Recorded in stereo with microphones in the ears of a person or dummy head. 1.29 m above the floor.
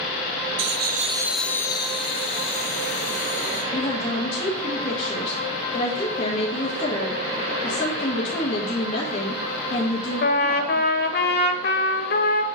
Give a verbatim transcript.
We have drawn two pretty pictures, but I think there may be a third, something between the do nothing and the do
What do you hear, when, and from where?
0.6 s laughter: 70° right (ahead or behind), 0.8 m; by 3.6 s 50° left (ahead or behind), 3 m
3.7 s a woman speaking: 35° left (ahead or behind), 1.6 m
10.2 s a trumpet: 50° left (ahead or behind), 0.7 m